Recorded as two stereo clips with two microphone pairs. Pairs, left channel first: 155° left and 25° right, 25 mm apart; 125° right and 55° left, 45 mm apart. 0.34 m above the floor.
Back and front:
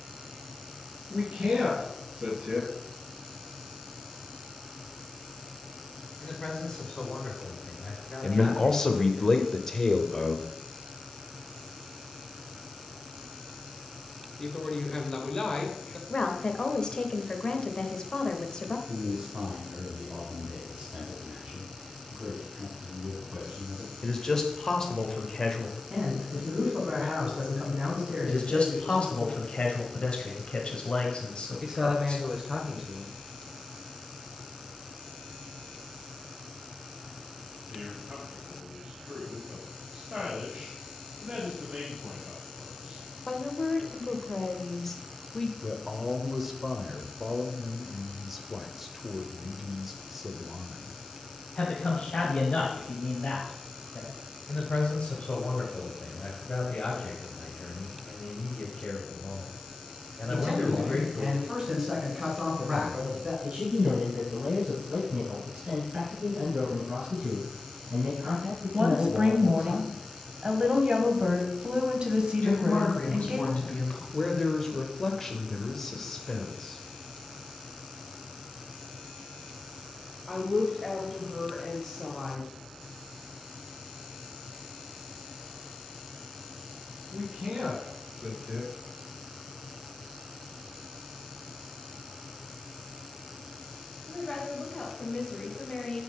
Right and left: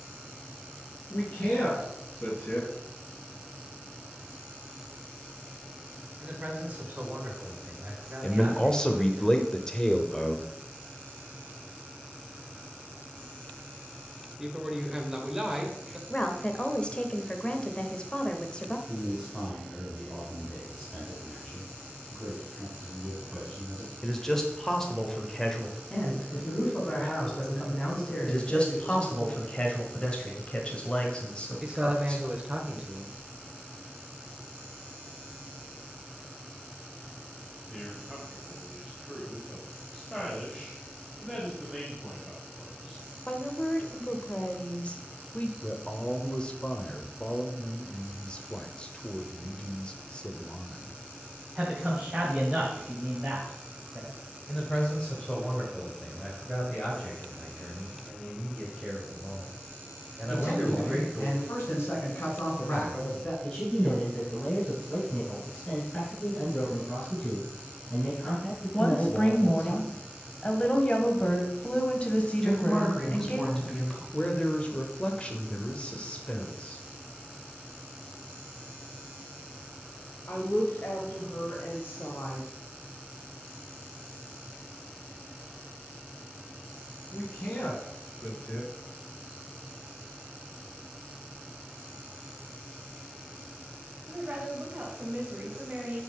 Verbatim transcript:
We can't, said Tip. In the presence of so wonderful a thing, I forgot. And then also relate the tale of the authority you have in Labulai. Ralph had always taken for granted that his father would survive. These fine early autumn days spent at the mansion. Great company with the question of it. It is just possible for the casual. And if the roof of our house doesn't come downstairs, it is just possible for the casual pedestrian to catch his legs in the silky. He saw the man who was talking to me. They are comfortable, it is true, but stylish. And that is the main point about clothes. By the word improprieties, we where all who aspire follow him in his flights toward regions sublime. Have become shabby enough, you mean that? Okay. In the presence of so wonderful a thing, I forgot the object of my journey and the immediate care of the moment. And I wonder what. And first and second cuts off the rack. It should be noted that the layers of flake nickel extend practically unbroken across the tube and make contact with the metal. One spring morning, a little yellow bird flew into the cedar grove and gave to be a... Where there is reflection, there is suspense. I looked after her and sighed. We can't, said Tip. I would rather look out for misery for Marion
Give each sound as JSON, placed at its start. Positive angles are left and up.
{"t": 1.1, "sound": "a man speaking", "azimuth_deg": -75, "distance_m": 4.5}
{"t": 6.2, "sound": "a man speaking", "azimuth_deg": 110, "distance_m": 2.5}
{"t": 8.2, "sound": "a man speaking", "azimuth_deg": -175, "distance_m": 0.9}
{"t": 14.4, "sound": "a man speaking", "azimuth_deg": 115, "distance_m": 1.2}
{"t": 16.1, "sound": "a woman speaking", "azimuth_deg": 180, "distance_m": 1.0}
{"t": 18.9, "sound": "a man speaking", "azimuth_deg": -45, "distance_m": 2.5}
{"t": 24.0, "sound": "a man speaking", "azimuth_deg": 170, "distance_m": 1.1}
{"t": 25.9, "sound": "a man speaking", "azimuth_deg": -55, "distance_m": 3.5}
{"t": 28.3, "sound": "a man speaking", "azimuth_deg": 175, "distance_m": 1.4}
{"t": 31.6, "sound": "a man speaking", "azimuth_deg": 20, "distance_m": 1.0}
{"t": 37.7, "sound": "a man speaking", "azimuth_deg": -40, "distance_m": 2.0}
{"t": 43.3, "sound": "a woman speaking", "azimuth_deg": -145, "distance_m": 1.0}
{"t": 45.6, "sound": "a man speaking", "azimuth_deg": -90, "distance_m": 0.9}
{"t": 51.5, "sound": "a man speaking", "azimuth_deg": 125, "distance_m": 1.9}
{"t": 54.5, "sound": "a man speaking", "azimuth_deg": 165, "distance_m": 1.6}
{"t": 60.3, "sound": "a man speaking", "azimuth_deg": -100, "distance_m": 3.5}
{"t": 63.4, "sound": "a man speaking", "azimuth_deg": -50, "distance_m": 3.5}
{"t": 68.7, "sound": "a woman speaking", "azimuth_deg": -65, "distance_m": 1.6}
{"t": 72.4, "sound": "a woman speaking", "azimuth_deg": 155, "distance_m": 3.0}
{"t": 74.1, "sound": "a man speaking", "azimuth_deg": -140, "distance_m": 1.0}
{"t": 80.3, "sound": "a woman speaking", "azimuth_deg": -115, "distance_m": 1.3}
{"t": 87.1, "sound": "a man speaking", "azimuth_deg": -80, "distance_m": 3.5}
{"t": 94.1, "sound": "a woman speaking", "azimuth_deg": 100, "distance_m": 2.0}